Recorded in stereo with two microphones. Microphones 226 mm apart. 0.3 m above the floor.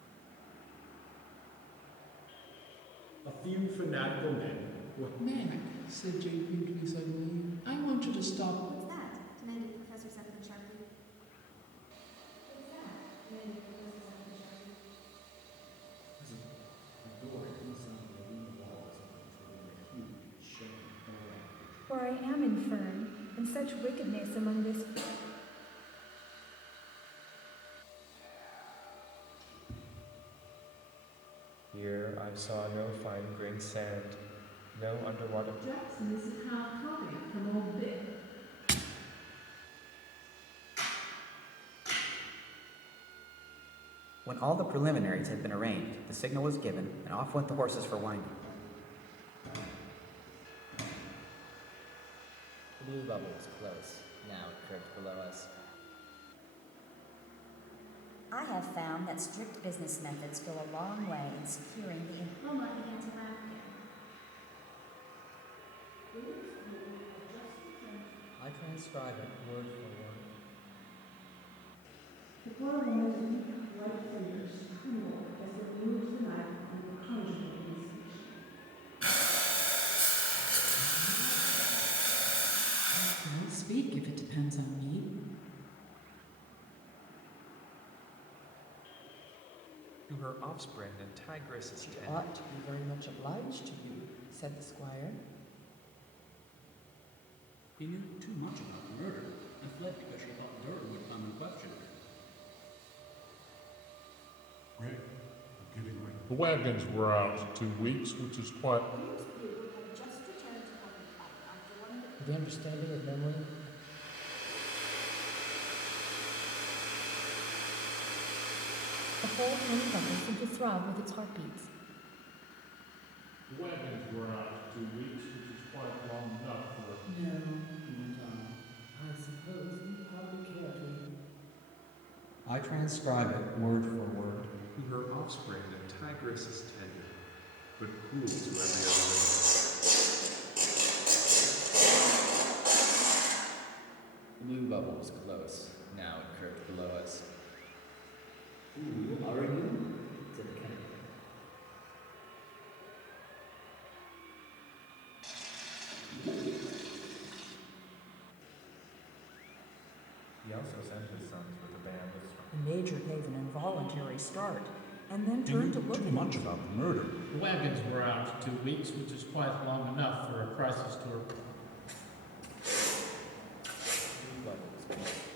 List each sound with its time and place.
3.2 s a man speaking: 65° left (ahead or behind), 3.5 m; by 5.1 s 70° left (ahead or behind), 3 m
5.2 s a woman speaking: 45° left (ahead or behind), 1.9 m
8.7 s a woman speaking: 15° right (ahead or behind), 3 m
12.5 s a woman speaking: 40° left (ahead or behind), 6 m
16.2 s a man speaking: 15° left (ahead or behind), 4.5 m
21.9 s a woman speaking: 5° left (ahead or behind), 1.3 m
25.0 s a snare drum: 80° left, 4 m
28.1 s whispering: 20° left (ahead or behind), 2 m
31.7 s a man speaking: 25° right (ahead or behind), 1.2 m
35.6 s a woman speaking: 20° left (ahead or behind), 4 m
38.7 s tapping: 50° right (ahead or behind), 0.7 m
40.8 s a camera shutter: 45° left (ahead or behind), 7 m
44.3 s a man speaking: 10° right (ahead or behind), 0.9 m
48.4 s a cupboard door: 65° left (ahead or behind), 2.5 m
52.8 s a man speaking: 25° right (ahead or behind), 0.9 m
58.3 s a woman speaking: 15° left (ahead or behind), 1.3 m
62.4 s a woman speaking: 75° left (ahead or behind), 4 m
66.1 s a woman speaking: 65° left (ahead or behind), 4 m
68.4 s a man speaking: 20° left (ahead or behind), 1.4 m
72.5 s a woman speaking: 70° left (ahead or behind), 4 m
79.0 s breathing: 65° right (ahead or behind), 2.5 m
83.2 s a woman speaking: 60° left (ahead or behind), 1.8 m
90.1 s a man speaking: centre (ahead or behind), 1.0 m
91.8 s a woman speaking: 15° left (ahead or behind), 1.3 m
97.8 s a man speaking: 45° left (ahead or behind), 2 m
104.8 s a man speaking: centre (ahead or behind), 2.5 m
106.3 s a man speaking: 20° left (ahead or behind), 0.9 m
108.9 s a woman speaking: 25° left (ahead or behind), 3 m
112.2 s a man speaking: 20° left (ahead or behind), 1.3 m
113.8 s a hair dryer: 35° right (ahead or behind), 3 m
119.2 s a woman speaking: 25° right (ahead or behind), 1.0 m
123.5 s a man speaking: 20° left (ahead or behind), 6 m
127.1 s a man speaking: 25° left (ahead or behind), 4 m
132.5 s a man speaking: 30° left (ahead or behind), 1.5 m
134.8 s a man speaking: 55° left (ahead or behind), 2.5 m
138.3 s tearing paper: 35° right (ahead or behind), 4.5 m
144.4 s a man speaking: 45° right (ahead or behind), 1.4 m
148.8 s a man speaking: 45° left (ahead or behind), 5.5 m
155.2 s a toilet flushing: centre (ahead or behind), 1.8 m
160.4 s a man speaking: 20° left (ahead or behind), 1.7 m
162.5 s a woman speaking: 10° left (ahead or behind), 1.1 m
165.5 s a man speaking: 25° left (ahead or behind), 1.0 m
167.3 s a man speaking: 50° left (ahead or behind), 2 m
171.3 s a squeak: 50° right (ahead or behind), 4 m
174.2 s a man speaking: 25° left (ahead or behind), 1.2 m